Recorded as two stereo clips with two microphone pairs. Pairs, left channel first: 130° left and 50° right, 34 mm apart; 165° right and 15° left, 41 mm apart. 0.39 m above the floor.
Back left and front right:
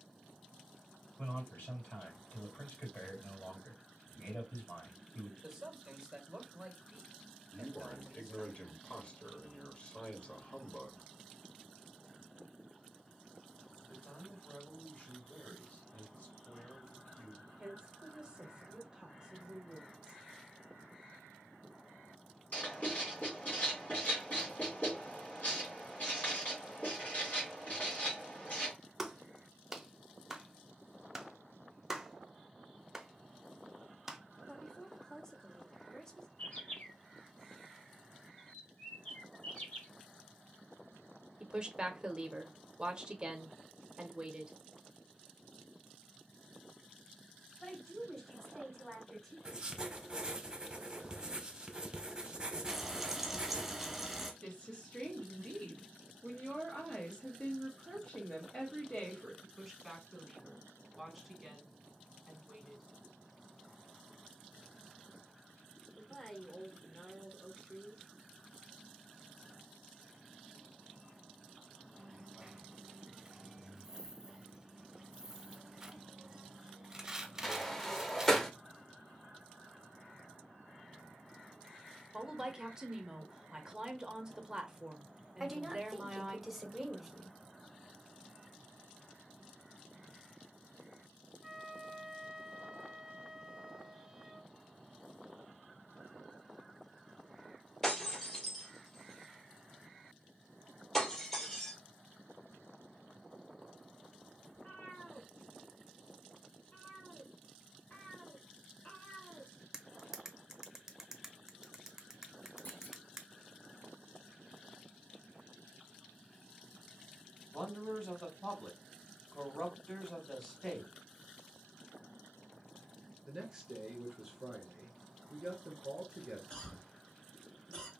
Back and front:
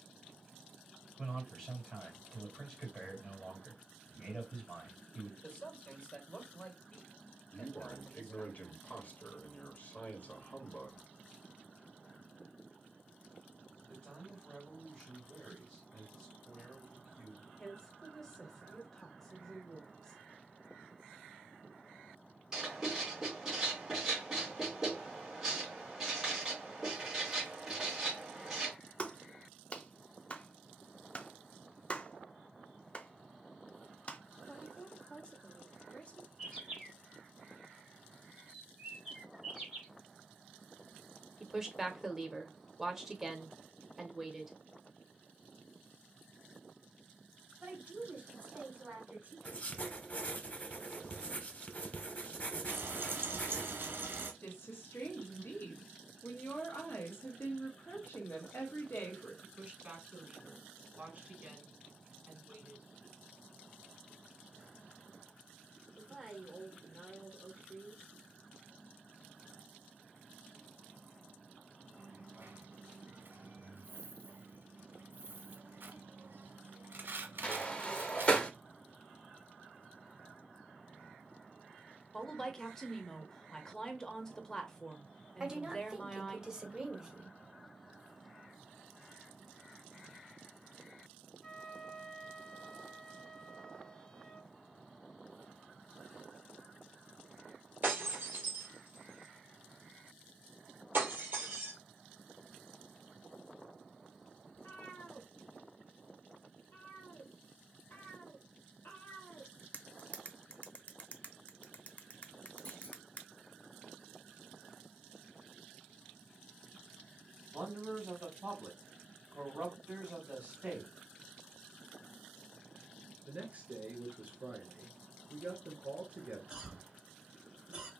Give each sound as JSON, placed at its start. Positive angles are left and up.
{"t": 1.2, "sound": "a man speaking", "azimuth_deg": 110, "distance_m": 3.0}
{"t": 5.4, "sound": "a man speaking", "azimuth_deg": -125, "distance_m": 1.8}
{"t": 7.5, "sound": "a man speaking", "azimuth_deg": 165, "distance_m": 1.4}
{"t": 13.9, "sound": "a man speaking", "azimuth_deg": 120, "distance_m": 2.5}
{"t": 17.6, "sound": "a woman speaking", "azimuth_deg": -90, "distance_m": 1.1}
{"t": 22.5, "sound": "writing", "azimuth_deg": 90, "distance_m": 3.0}
{"t": 29.0, "sound": "a clap", "azimuth_deg": -125, "distance_m": 0.7}
{"t": 34.5, "sound": "a woman speaking", "azimuth_deg": 175, "distance_m": 0.8}
{"t": 36.4, "sound": "a bird", "azimuth_deg": 90, "distance_m": 2.5}
{"t": 41.4, "sound": "a woman speaking", "azimuth_deg": -55, "distance_m": 0.8}
{"t": 47.6, "sound": "a woman speaking", "azimuth_deg": 60, "distance_m": 2.5}
{"t": 49.5, "sound": "writing", "azimuth_deg": -115, "distance_m": 0.9}
{"t": 52.7, "sound": "frying", "azimuth_deg": 35, "distance_m": 1.3}
{"t": 54.4, "sound": "a woman speaking", "azimuth_deg": -165, "distance_m": 1.9}
{"t": 59.4, "sound": "a woman speaking", "azimuth_deg": 50, "distance_m": 2.0}
{"t": 66.0, "sound": "a woman speaking", "azimuth_deg": 80, "distance_m": 1.1}
{"t": 72.0, "sound": "a dropped coin", "azimuth_deg": 25, "distance_m": 0.9}
{"t": 77.4, "sound": "a sliding door", "azimuth_deg": -165, "distance_m": 0.8}
{"t": 82.1, "sound": "a woman speaking", "azimuth_deg": -105, "distance_m": 1.0}
{"t": 85.4, "sound": "a woman speaking", "azimuth_deg": 40, "distance_m": 1.2}
{"t": 91.4, "sound": "a flute", "azimuth_deg": -110, "distance_m": 0.7}
{"t": 97.8, "sound": "breaking glass", "azimuth_deg": 50, "distance_m": 3.0}
{"t": 104.5, "sound": "a cat meowing", "azimuth_deg": 175, "distance_m": 1.4}
{"t": 109.7, "sound": "cutlery clinking", "azimuth_deg": -120, "distance_m": 0.7}
{"t": 112.7, "sound": "a clunk", "azimuth_deg": 145, "distance_m": 1.8}
{"t": 117.5, "sound": "a man speaking", "azimuth_deg": 65, "distance_m": 3.0}
{"t": 123.3, "sound": "a man speaking", "azimuth_deg": 15, "distance_m": 1.1}
{"t": 126.5, "sound": "a cough", "azimuth_deg": 75, "distance_m": 1.9}